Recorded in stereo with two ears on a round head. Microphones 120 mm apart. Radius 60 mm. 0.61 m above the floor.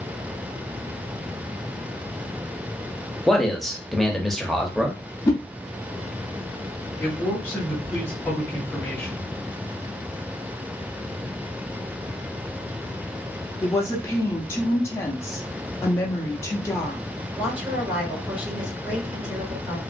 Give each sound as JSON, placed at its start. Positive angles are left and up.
{"t": 3.3, "sound": "a man speaking", "side_deg": 0, "distance_m": 0.6}
{"t": 5.3, "sound": "a whoosh", "side_deg": 25, "distance_m": 0.7}
{"t": 7.0, "sound": "a man speaking", "side_deg": 15, "distance_m": 2.0}
{"t": 13.6, "sound": "a woman speaking", "side_deg": 20, "distance_m": 0.6}
{"t": 17.3, "sound": "a woman speaking", "side_deg": -10, "distance_m": 1.9}